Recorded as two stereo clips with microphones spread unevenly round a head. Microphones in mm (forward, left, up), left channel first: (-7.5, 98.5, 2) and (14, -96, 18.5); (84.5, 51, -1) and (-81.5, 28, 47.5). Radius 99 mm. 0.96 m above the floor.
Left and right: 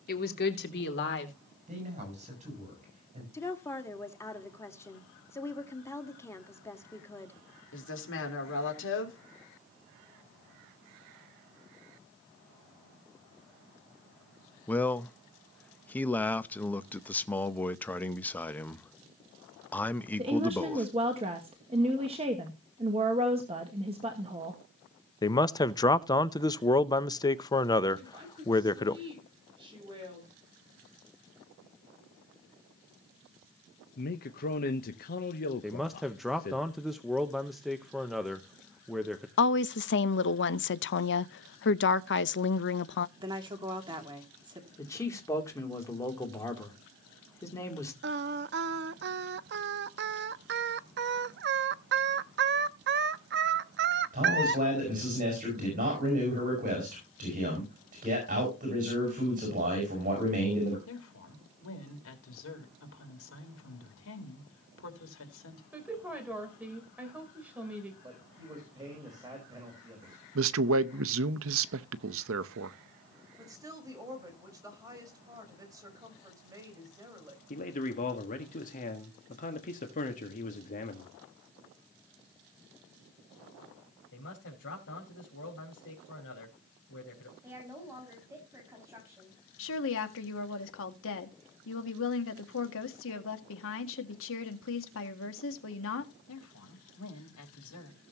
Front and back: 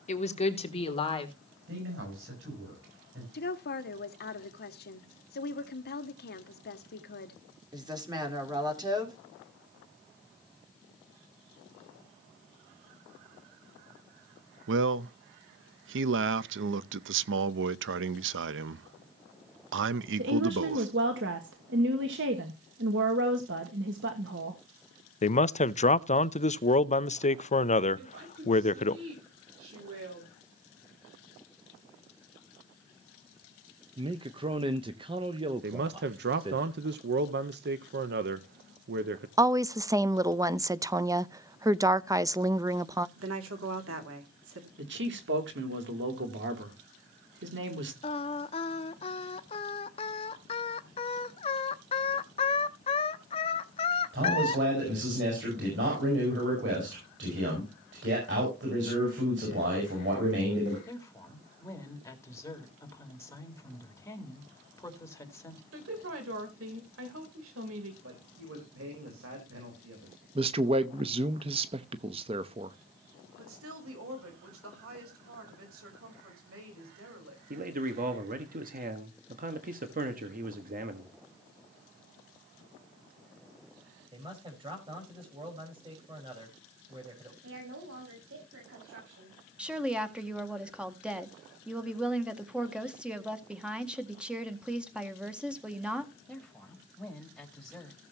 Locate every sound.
0.1 s a woman speaking: 55° left, 2 m; by 1.3 s 70° left, 3 m
1.7 s a man speaking: 140° right, 9 m
3.3 s a woman speaking: 20° left, 1.9 m
7.7 s a woman speaking: 120° left, 3.5 m
14.7 s a man speaking: 175° left, 0.7 m
20.2 s a woman speaking: 145° right, 1.4 m
25.2 s a man speaking: 30° left, 0.6 m
28.0 s a woman speaking: 150° right, 8.5 m
34.0 s a man speaking: 120° left, 0.8 m
35.6 s a man speaking: 175° right, 0.8 m
39.4 s a woman speaking: 110° left, 0.7 m
43.2 s a woman speaking: 155° right, 2.5 m
44.8 s a man speaking: 170° left, 2.5 m
48.0 s singing: 60° right, 0.5 m
54.1 s a man speaking: 135° right, 5.5 m
60.9 s a woman speaking: 80° left, 3.5 m
65.7 s a woman speaking: 165° right, 3.5 m
68.0 s a man speaking: 155° right, 4.5 m
70.3 s a man speaking: 105° right, 0.7 m
73.4 s a woman speaking: 155° right, 4.5 m
77.5 s a man speaking: 145° left, 1.5 m
84.1 s a man speaking: 125° left, 4.5 m
87.4 s a woman speaking: 160° right, 5.5 m
89.6 s a woman speaking: 100° left, 1.9 m
96.3 s a woman speaking: 95° left, 4.5 m